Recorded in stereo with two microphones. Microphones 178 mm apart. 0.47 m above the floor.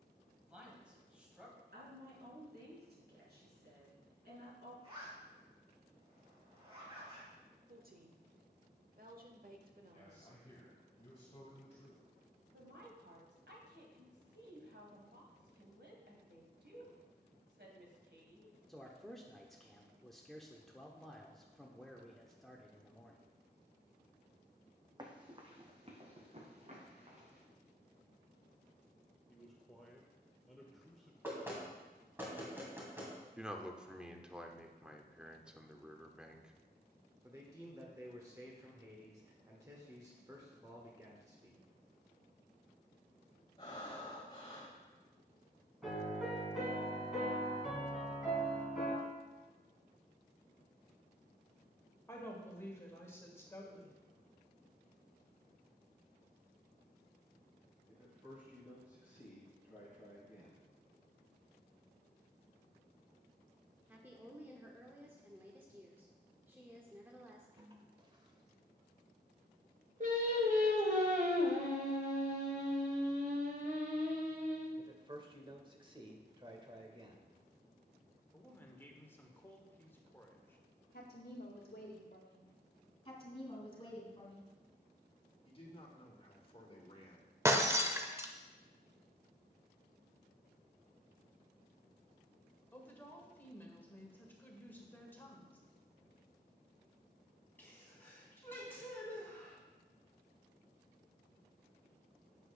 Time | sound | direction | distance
0.4 | a man speaking | 5° right (ahead or behind) | 2.5 m
1.7 | a woman speaking | 65° right (ahead or behind) | 4.5 m
4.8 | a zipper | 30° right (ahead or behind) | 4 m
7.7 | a woman speaking | 55° right (ahead or behind) | 1.2 m
9.9 | a man speaking | 35° left (ahead or behind) | 2.5 m
12.5 | a woman speaking | 70° right (ahead or behind) | 2 m
18.7 | a man speaking | centre (ahead or behind) | 0.8 m
25.0 | running footsteps | 25° right (ahead or behind) | 1.6 m
29.3 | a man speaking | centre (ahead or behind) | 1.1 m
31.2 | knocking | 10° right (ahead or behind) | 2.5 m
33.4 | a man speaking | 5° right (ahead or behind) | 0.9 m
37.2 | a man speaking | 20° right (ahead or behind) | 1.4 m
43.6 | breathing | 25° left (ahead or behind) | 3 m
45.8 | a piano | centre (ahead or behind) | 4 m
52.1 | a woman speaking | 15° left (ahead or behind) | 2 m
57.9 | a man speaking | 10° right (ahead or behind) | 3 m
63.9 | a woman speaking | 10° right (ahead or behind) | 1.0 m
67.6 | a toilet flushing | 25° right (ahead or behind) | 1.1 m
70.0 | singing | 50° right (ahead or behind) | 1.7 m
74.8 | a man speaking | 25° right (ahead or behind) | 1.4 m
78.3 | a man speaking | 10° left (ahead or behind) | 1.4 m
80.9 | a woman speaking | 55° left (ahead or behind) | 1.4 m
83.0 | a woman speaking | 30° left (ahead or behind) | 3 m
85.5 | a man speaking | 30° left (ahead or behind) | 1.8 m
87.5 | breaking glass | 15° right (ahead or behind) | 0.8 m
92.7 | a woman speaking | 10° left (ahead or behind) | 1.9 m
97.6 | a sneeze | 10° left (ahead or behind) | 3.5 m